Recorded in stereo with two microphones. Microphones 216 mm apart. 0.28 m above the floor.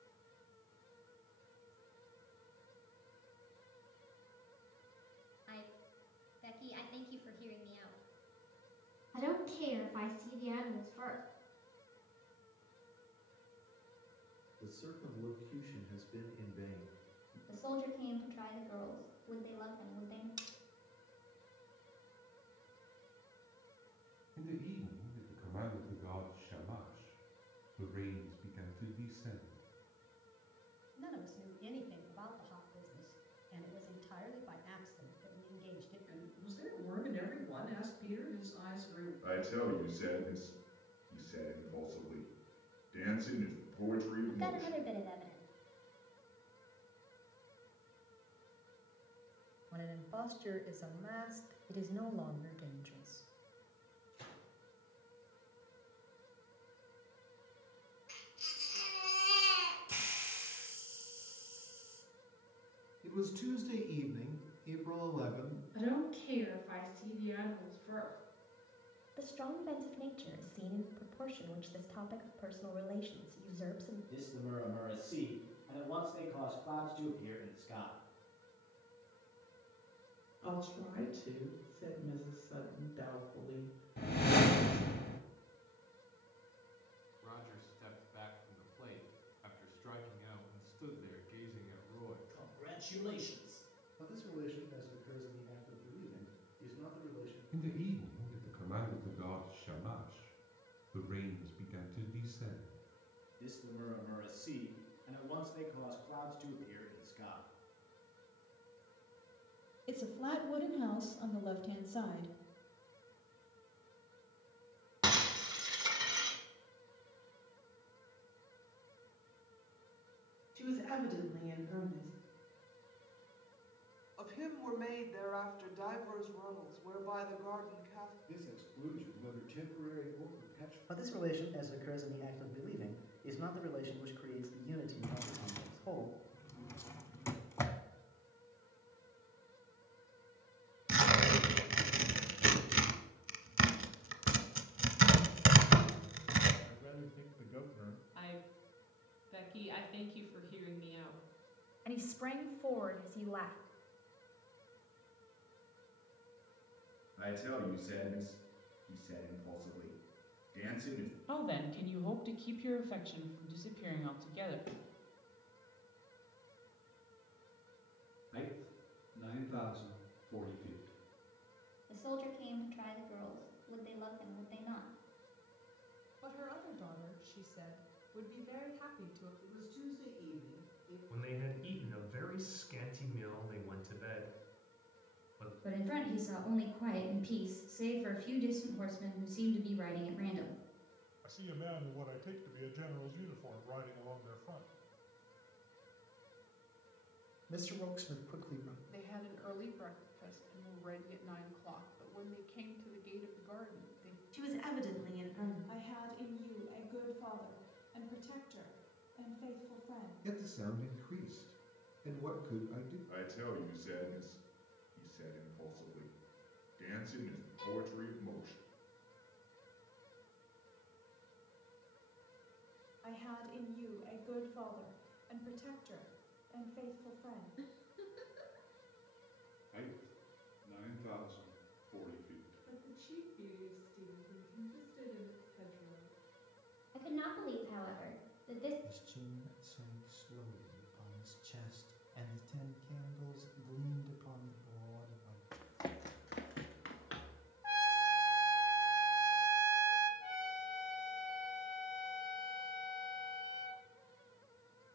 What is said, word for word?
I, Becky, I thank you for hearing me out. I don't care if I see the animals first. The circumlocution has been in vain. The soldier came to try the girls. Would they love him, would they? In the evening, at the command of the god Shamash, the rains began to descend. None of us knew anything about the hop business, and it was entirely by accident that we engaged it. And was there a worm in every one? Asked Peter, his eyes grew. I tell you, sadness, he said impulsively. Dancing is the poetry of motion. I've got another bit of evidence. When an imposture is a mask, it is no longer dangerous. It was Tuesday evening, April eleventh. I don't care if I see the animals first. The strong events of nature is seen in the proportion which this topic of personal relations usurps in this the Mura Mura Sea, and at once they cause clouds to appear in the sky. I'll try to, said Missus Sutton doubtfully. Roger stepped back from the plate after striking out and stood there gazing at Roy. Congratulations! But this relation, as it occurs in the act of believing, is not the relation. In the evening, at the command of the god Shamash, the rains began to descend. This the Mura Mura Sea, and at once they cause clouds to appear in the sky. It's a flat wooden house on the left-hand side. She was evidently in earnest. Of him were made thereafter divers runnels, whereby the garden cath... This exclusion, whether temporary or perpetual... But this relation, as it occurs in the act of believing, is not the relation which creates the unity of the complex whole. I'd rather take the governor. I... Becky, I thank you for hearing me out. And he sprang forward as he laughed. I tell you, sadness, he said impulsively. Dancing is... How then can you hope to keep your affection from disappearing altogether? Height, nine thousand forty feet. The soldier came to try the girls. Would they love him, would they not? But her other daughter, she said, would be very happy to... It was Tuesday evening. When they had eaten a very scanty meal, they went to bed. But, but in front he saw only quiet and peace, save for a few distant horsemen who seemed to be riding at random. I see a man in what I take to be a general's uniform riding along their front. Mister Rokesmith quickly wrote. They had an early breakfast and were ready at nine o'clock, but when they came to the gate of the garden, they... She was evidently in earnest. I had in you a good father, and protector, and faithful friend. Yet the sound increased, and what could I do? I tell you, sadness, he said impulsively. Dancing is the poetry of motion. I had in you a good father, and protector, and faithful friend. Height, nine thousand forty feet. But the chief beauty of Stevenson consisted in its hedgerow. I could not believe, however, that this... His chin sank slowly upon his chest, and the ten candles gleamed upon the broad white.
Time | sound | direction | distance
5.5 | a woman speaking | 50° left (ahead or behind) | 1.5 m
9.1 | a woman speaking | 15° right (ahead or behind) | 3 m
14.6 | a man speaking | 15° left (ahead or behind) | 4 m
17.5 | a woman speaking | 15° left (ahead or behind) | 1.6 m
20.4 | cutlery clinking | 20° right (ahead or behind) | 0.9 m
24.4 | a man speaking | 15° right (ahead or behind) | 1.7 m
30.9 | a woman speaking | 5° left (ahead or behind) | 1.8 m
36.1 | a man speaking | 70° left (ahead or behind) | 4.5 m
39.2 | a man speaking | 65° left (ahead or behind) | 4 m
44.3 | a woman speaking | centre (ahead or behind) | 1.3 m
49.7 | a woman speaking | 10° right (ahead or behind) | 0.9 m
54.1 | a gunshot | 25° left (ahead or behind) | 5 m
58.1 | a baby crying | 50° left (ahead or behind) | 1.8 m
59.9 | a hiss | 10° right (ahead or behind) | 0.9 m
63.0 | a man speaking | 15° right (ahead or behind) | 2.5 m
65.7 | a woman speaking | 75° left (ahead or behind) | 4 m
69.2 | a woman speaking | 5° left (ahead or behind) | 0.9 m
74.1 | a man speaking | 20° left (ahead or behind) | 2.5 m
80.4 | a woman speaking | 25° left (ahead or behind) | 4 m
84.0 | a whoosh | 50° left (ahead or behind) | 0.7 m
87.2 | a man speaking | 15° left (ahead or behind) | 2 m
92.3 | a man speaking | 70° left (ahead or behind) | 4.5 m
94.0 | a man speaking | centre (ahead or behind) | 4.5 m
97.5 | a man speaking | 20° right (ahead or behind) | 1.4 m
103.4 | a man speaking | 45° left (ahead or behind) | 2.5 m
109.9 | a woman speaking | 25° left (ahead or behind) | 1.3 m
115.0 | breaking glass | 20° right (ahead or behind) | 1.1 m
120.5 | a woman speaking | 10° left (ahead or behind) | 5 m
124.2 | a woman speaking | 5° left (ahead or behind) | 1.7 m
128.3 | a man speaking | 40° left (ahead or behind) | 3.5 m
130.9 | a man speaking | 10° left (ahead or behind) | 1.4 m
135.0 | a drawer | 15° left (ahead or behind) | 0.5 m
140.9 | tearing paper | 80° right | 0.5 m
146.6 | a man speaking | 20° left (ahead or behind) | 1.1 m
148.2 | a woman speaking | 30° left (ahead or behind) | 1.8 m
151.8 | a woman speaking | 10° left (ahead or behind) | 0.9 m
157.2 | a man speaking | 65° left (ahead or behind) | 3.5 m
161.3 | a woman speaking | 25° left (ahead or behind) | 0.9 m
164.7 | a thud | 60° left (ahead or behind) | 1.9 m
168.3 | a man speaking | 60° left (ahead or behind) | 3.5 m
171.9 | a woman speaking | 35° left (ahead or behind) | 2.0 m
176.2 | a woman speaking | 20° right (ahead or behind) | 1.3 m
179.4 | a man speaking | 20° left (ahead or behind) | 3 m
181.1 | a man speaking | 5° right (ahead or behind) | 2.0 m
185.6 | a woman speaking | 5° left (ahead or behind) | 4 m
191.2 | a man speaking | 20° right (ahead or behind) | 1.0 m
197.5 | a man speaking | 10° left (ahead or behind) | 1.0 m
198.9 | a woman speaking | 5° left (ahead or behind) | 1.1 m
204.3 | a woman speaking | centre (ahead or behind) | 2.5 m
205.7 | a woman speaking | 25° left (ahead or behind) | 2.5 m
210.2 | a man speaking | 20° right (ahead or behind) | 2.5 m
213.1 | a man speaking | 55° left (ahead or behind) | 2 m
217.6 | a violin | 25° left (ahead or behind) | 1.2 m
223.0 | a woman speaking | centre (ahead or behind) | 1.3 m
227.6 | a giggle | 55° left (ahead or behind) | 1.4 m
229.7 | a man speaking | 50° left (ahead or behind) | 4 m
232.7 | a woman speaking | 10° left (ahead or behind) | 4.5 m
236.9 | a woman speaking | 25° left (ahead or behind) | 1.3 m
238.8 | a man speaking | 25° right (ahead or behind) | 1.2 m
245.5 | running footsteps | centre (ahead or behind) | 0.8 m
247.6 | a trumpet | 15° right (ahead or behind) | 1.0 m
250.2 | a trumpet | 35° left (ahead or behind) | 1.7 m